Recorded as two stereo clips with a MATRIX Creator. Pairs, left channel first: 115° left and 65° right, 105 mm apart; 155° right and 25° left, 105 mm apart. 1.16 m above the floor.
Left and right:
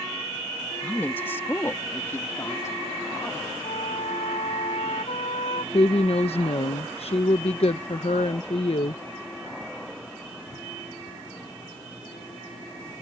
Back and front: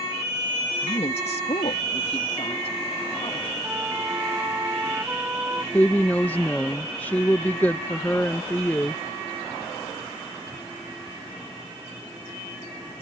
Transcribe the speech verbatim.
Balance sport with exciting fun. Baby knows no. She will be good for her and for you.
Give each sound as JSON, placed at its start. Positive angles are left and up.
{"t": 0.8, "sound": "a woman speaking", "azimuth_deg": -175}
{"t": 3.6, "sound": "a flute", "azimuth_deg": 95}
{"t": 5.7, "sound": "a woman speaking", "azimuth_deg": 130}